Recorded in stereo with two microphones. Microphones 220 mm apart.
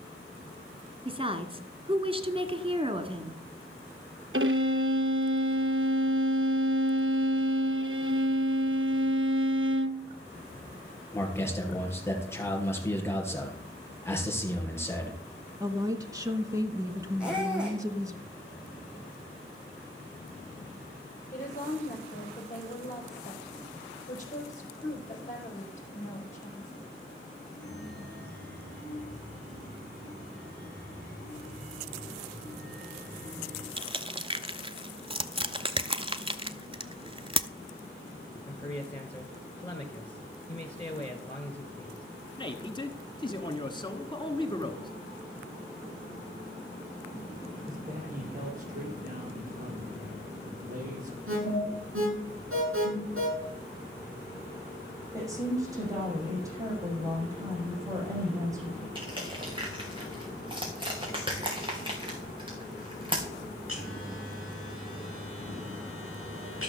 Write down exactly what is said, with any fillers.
Besides, who wished to make a hero of him? Mark guessed at once that the child must be his godson, asked to see him, and said, "A light shone faintly between the lines of his..." It is unnatural that they would love such, which goes to prove that verily no chance. The courier answered, "Telemachus, you may stay away as long as you please." "Nay, Peter, is it on your soul, but on river road?" This bandy fell straight down in front of him. It seemed to Dolly a terribly long time before any answered.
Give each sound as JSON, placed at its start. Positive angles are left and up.
{"t": 1.1, "sound": "a woman speaking", "side_deg": -25, "distance_m": 1.1}
{"t": 4.3, "sound": "a violin", "side_deg": -65, "distance_m": 0.7}
{"t": 11.1, "sound": "a man speaking", "side_deg": 10, "distance_m": 3.5}
{"t": 15.6, "sound": "a woman speaking", "side_deg": -15, "distance_m": 1.1}
{"t": 17.2, "sound": "a squeak", "side_deg": -5, "distance_m": 4.0}
{"t": 21.3, "sound": "a woman speaking", "side_deg": 35, "distance_m": 4.0}
{"t": 27.6, "sound": "a chime", "side_deg": -40, "distance_m": 7.5}
{"t": 33.8, "sound": "crushing", "side_deg": -25, "distance_m": 0.6}
{"t": 38.5, "sound": "a man speaking", "side_deg": 20, "distance_m": 1.4}
{"t": 42.4, "sound": "a man speaking", "side_deg": 20, "distance_m": 1.2}
{"t": 47.7, "sound": "a man speaking", "side_deg": -40, "distance_m": 4.5}
{"t": 51.3, "sound": "an alarm", "side_deg": -70, "distance_m": 6.0}
{"t": 55.1, "sound": "a woman speaking", "side_deg": -15, "distance_m": 6.0}
{"t": 59.0, "sound": "crushing", "side_deg": -20, "distance_m": 3.5}
{"t": 63.7, "sound": "a buzzer", "side_deg": -75, "distance_m": 8.5}